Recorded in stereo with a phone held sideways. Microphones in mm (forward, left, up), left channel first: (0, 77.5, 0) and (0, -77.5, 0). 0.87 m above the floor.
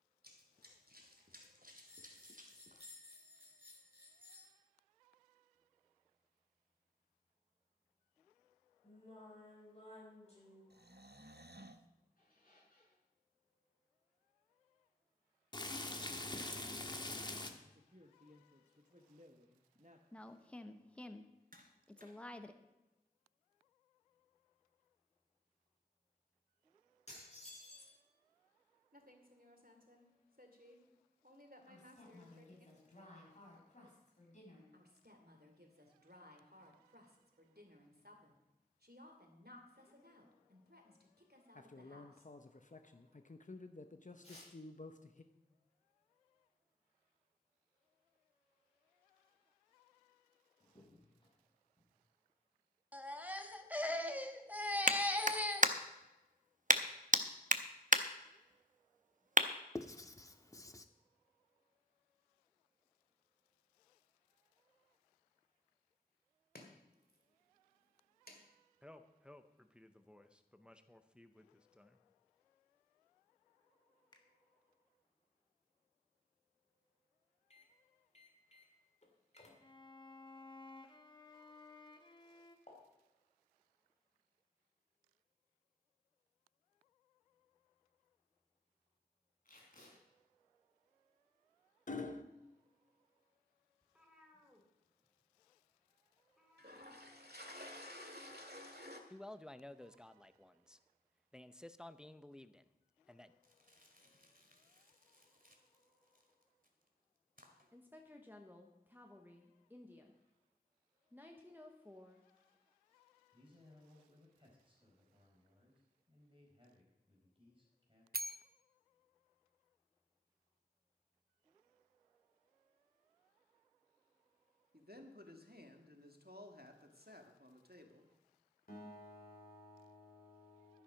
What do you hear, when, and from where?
0.2 s running footsteps: 70° right (ahead or behind), 2.5 m; by 2.9 s 50° right (ahead or behind), 2.5 m
1.9 s a bell: 80° left, 5 m
8.8 s singing: 40° left (ahead or behind), 5.5 m
10.7 s snoring: 80° right, 0.7 m
12.2 s a squeak: 55° left (ahead or behind), 6 m
15.5 s boiling: 25° left (ahead or behind), 1.1 m
17.6 s a woman speaking: 50° right (ahead or behind), 0.9 m
20.1 s a woman speaking: 5° left (ahead or behind), 0.8 m
21.5 s tapping: 60° right (ahead or behind), 2 m
27.1 s dishes clattering: 40° left (ahead or behind), 7.5 m
28.9 s a woman speaking: 60° right (ahead or behind), 2 m
31.7 s a woman speaking: 45° left (ahead or behind), 5.5 m
34.7 s a woman speaking: 75° right (ahead or behind), 2.5 m
41.5 s a man speaking: 50° left (ahead or behind), 0.7 m
44.2 s tearing paper: 40° left (ahead or behind), 7.5 m
50.6 s a crack: 30° left (ahead or behind), 6.5 m
52.9 s a baby crying: 10° right (ahead or behind), 0.9 m
54.9 s a clap: 50° right (ahead or behind), 0.7 m
59.8 s writing: 20° left (ahead or behind), 0.7 m
66.5 s chopping: 65° left (ahead or behind), 2.0 m
68.8 s a man speaking: 5° right (ahead or behind), 0.7 m
74.1 s a finger snap: 25° left (ahead or behind), 1.4 m
77.5 s a microwave: 40° left (ahead or behind), 2 m
79.6 s a violin: 30° left (ahead or behind), 0.8 m
82.7 s a pop: 45° left (ahead or behind), 3.5 m
89.5 s tape being pulled: 55° left (ahead or behind), 4 m
91.9 s hammering: 50° left (ahead or behind), 0.8 m
93.8 s a cat meowing: 5° right (ahead or behind), 1.7 m
96.6 s a toilet flushing: 80° right, 1.4 m
99.1 s a man speaking: 5° right (ahead or behind), 0.5 m
103.4 s crumpling: 60° right (ahead or behind), 1.7 m
107.7 s a woman speaking: 10° right (ahead or behind), 1.0 m
113.3 s a man speaking: 35° right (ahead or behind), 4.5 m
118.1 s a bell: 70° right (ahead or behind), 0.5 m
124.7 s a man speaking: 70° right (ahead or behind), 1.5 m
128.7 s a guitar: 65° left (ahead or behind), 3.5 m